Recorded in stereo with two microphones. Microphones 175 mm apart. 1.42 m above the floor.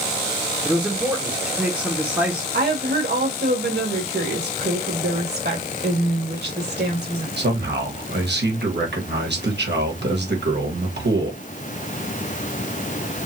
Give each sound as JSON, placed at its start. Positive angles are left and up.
{"t": 0.7, "sound": "a man speaking", "side_deg": -10, "distance_m": 1.7}
{"t": 2.5, "sound": "a woman speaking", "side_deg": -75, "distance_m": 2.0}
{"t": 7.4, "sound": "a man speaking", "side_deg": -80, "distance_m": 1.5}